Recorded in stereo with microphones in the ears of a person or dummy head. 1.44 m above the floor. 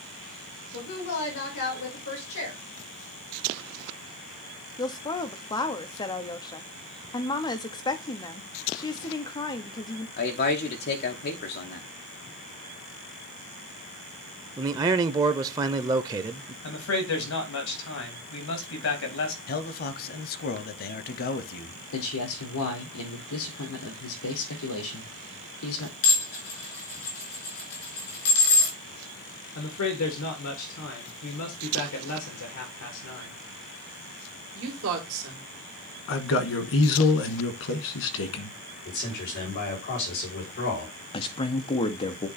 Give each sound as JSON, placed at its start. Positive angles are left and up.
{"t": 0.7, "sound": "a woman speaking", "side_deg": 60, "distance_m": 3.5}
{"t": 4.8, "sound": "a woman speaking", "side_deg": 15, "distance_m": 0.7}
{"t": 10.2, "sound": "a man speaking", "side_deg": 45, "distance_m": 1.0}
{"t": 14.6, "sound": "a man speaking", "side_deg": -20, "distance_m": 0.5}
{"t": 16.6, "sound": "a man speaking", "side_deg": 75, "distance_m": 2.5}
{"t": 19.5, "sound": "a man speaking", "side_deg": 55, "distance_m": 0.7}
{"t": 21.9, "sound": "a man speaking", "side_deg": 85, "distance_m": 4.5}
{"t": 26.0, "sound": "dishes clattering", "side_deg": 80, "distance_m": 2.5}
{"t": 29.6, "sound": "a man speaking", "side_deg": 70, "distance_m": 1.3}
{"t": 34.5, "sound": "a woman speaking", "side_deg": -80, "distance_m": 2.0}
{"t": 36.1, "sound": "a man speaking", "side_deg": 80, "distance_m": 1.4}
{"t": 38.9, "sound": "a man speaking", "side_deg": 45, "distance_m": 4.0}
{"t": 41.1, "sound": "a man speaking", "side_deg": 20, "distance_m": 0.7}